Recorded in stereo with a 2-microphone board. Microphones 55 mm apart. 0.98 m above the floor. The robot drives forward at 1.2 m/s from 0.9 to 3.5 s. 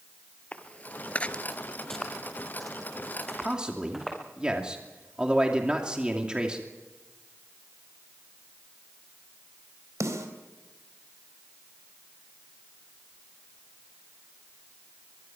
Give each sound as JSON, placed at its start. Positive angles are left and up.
{"t": 0.5, "sound": "footsteps", "side_deg": 25, "distance_m": 1.3}
{"t": 3.4, "sound": "a man speaking", "side_deg": -20, "distance_m": 2.5}
{"t": 10.0, "sound": "a snare drum", "side_deg": -80, "distance_m": 4.0}